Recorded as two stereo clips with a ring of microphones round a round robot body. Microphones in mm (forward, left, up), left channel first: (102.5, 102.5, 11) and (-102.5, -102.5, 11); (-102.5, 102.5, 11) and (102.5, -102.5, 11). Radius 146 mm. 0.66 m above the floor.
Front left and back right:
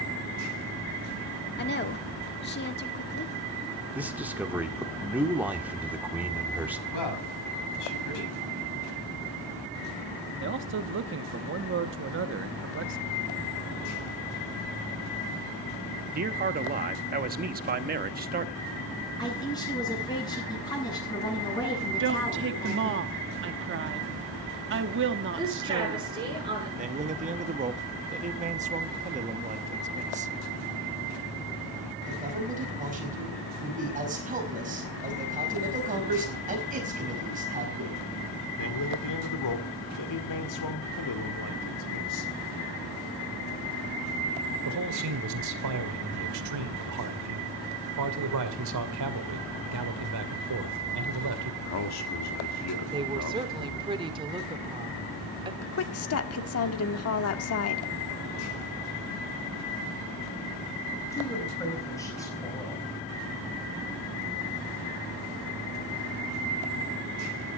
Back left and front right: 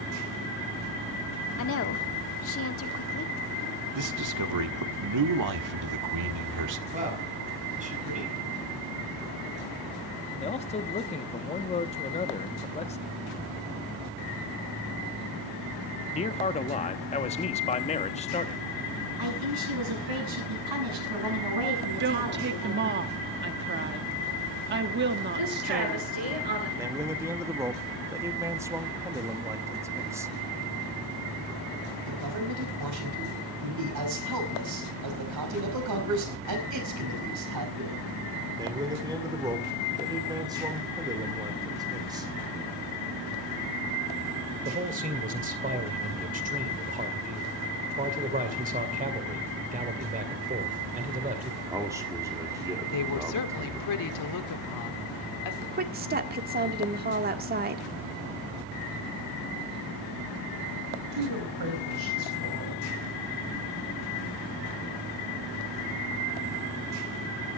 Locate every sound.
1.6 s a woman speaking: 95° left, 1.4 m
4.0 s a man speaking: 50° right, 1.7 m
6.9 s a man speaking: 20° left, 6 m
10.4 s a man speaking: 165° right, 0.7 m
16.1 s a man speaking: 170° right, 1.0 m
19.2 s a man speaking: 30° right, 9 m
22.0 s a woman speaking: 90° right, 1.0 m
25.4 s a woman speaking: 60° right, 8 m
26.8 s a man speaking: 115° right, 0.8 m
32.1 s a man speaking: 70° right, 5 m
38.6 s a man speaking: 30° left, 2 m
44.6 s a man speaking: 110° right, 2.5 m
51.6 s a man speaking: 35° left, 1.7 m
52.9 s a woman speaking: 150° left, 1.6 m
55.6 s a woman speaking: 10° left, 1.4 m
61.1 s a woman speaking: 35° right, 4 m